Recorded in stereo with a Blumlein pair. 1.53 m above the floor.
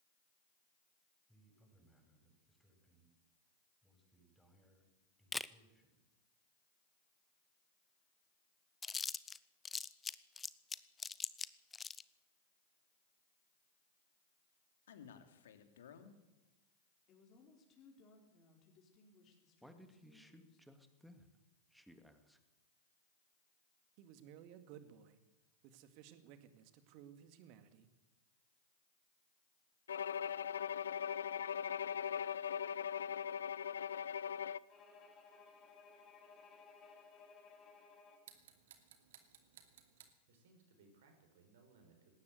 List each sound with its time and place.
1.3 s a man speaking: 5° left, 8.5 m
5.3 s a camera shutter: 5° left, 0.6 m
8.8 s chewing: 15° left, 0.8 m
14.9 s a man speaking: 60° left, 3 m
17.1 s a woman speaking: 30° left, 5 m
19.6 s a man speaking: 5° right, 2.5 m
24.0 s a man speaking: 45° right, 2 m
29.9 s a violin: 70° left, 0.6 m
34.7 s a violin: 25° left, 4.5 m
38.3 s ticking: 55° right, 2.5 m
40.3 s a man speaking: 55° right, 5.5 m